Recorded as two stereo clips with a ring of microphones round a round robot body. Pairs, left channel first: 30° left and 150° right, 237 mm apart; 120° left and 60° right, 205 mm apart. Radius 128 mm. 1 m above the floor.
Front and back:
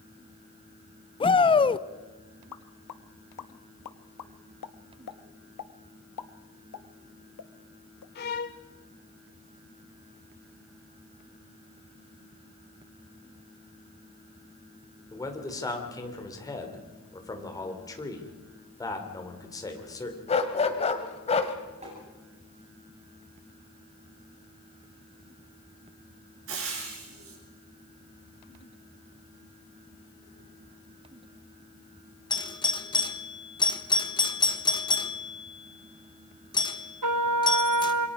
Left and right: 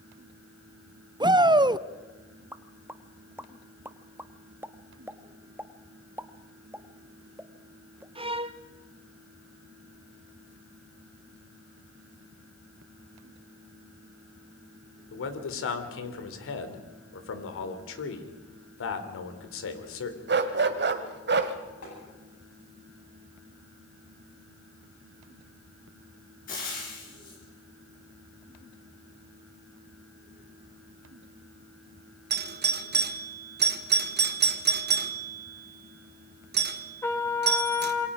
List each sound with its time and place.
1.2 s a shout: 15° right, 0.7 m
2.5 s a pop: 20° left, 1.0 m
8.2 s a violin: 5° right, 0.8 m
15.1 s a man speaking: 105° left, 3 m
20.3 s a dog barking: 35° right, 1.4 m
21.8 s tapping: 145° left, 10 m
26.5 s frying: 175° left, 6.5 m
32.3 s a doorbell: 40° right, 1.3 m
37.0 s a trumpet: 160° right, 2 m